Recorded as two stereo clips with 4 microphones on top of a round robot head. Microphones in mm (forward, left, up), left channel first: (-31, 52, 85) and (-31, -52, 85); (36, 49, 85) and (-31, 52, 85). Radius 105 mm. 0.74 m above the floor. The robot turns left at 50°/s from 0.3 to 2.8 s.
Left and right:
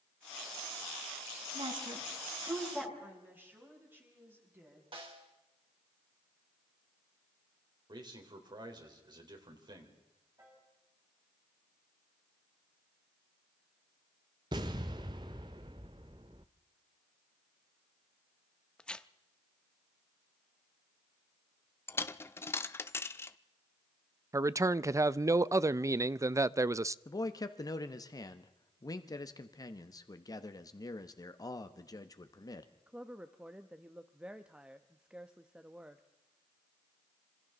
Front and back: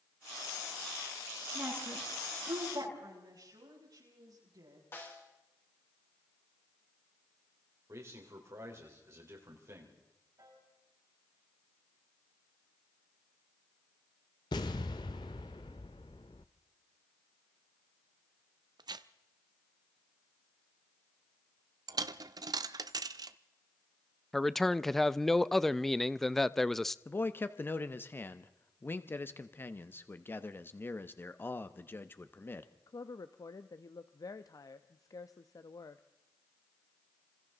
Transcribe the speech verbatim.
Naturally. Who's that? I'm as sure that she is dead. Racing for prizes is a different thing. Her return could have no other meaning than that there was a... The boy kept the note in his hand, winked at his companions, who had gathered as near as their awe of the judge would permit. Clover reported that he looked very tired and scarcely said a word.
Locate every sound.
1.5 s a woman speaking: 110° right, 8 m; by 2.9 s 175° right, 8 m
3.0 s a woman speaking: 160° right, 7.5 m
4.9 s a snare drum: 55° right, 3.5 m
7.9 s a man speaking: 135° right, 4 m
10.4 s a piano: 150° right, 7.5 m
14.5 s an explosion: 35° right, 0.5 m
18.8 s tearing paper: 170° left, 0.6 m
21.9 s a dropped coin: 155° left, 0.6 m
24.3 s a man speaking: 80° right, 0.6 m
27.1 s a man speaking: 45° left, 1.1 m
32.9 s a woman speaking: 10° right, 0.8 m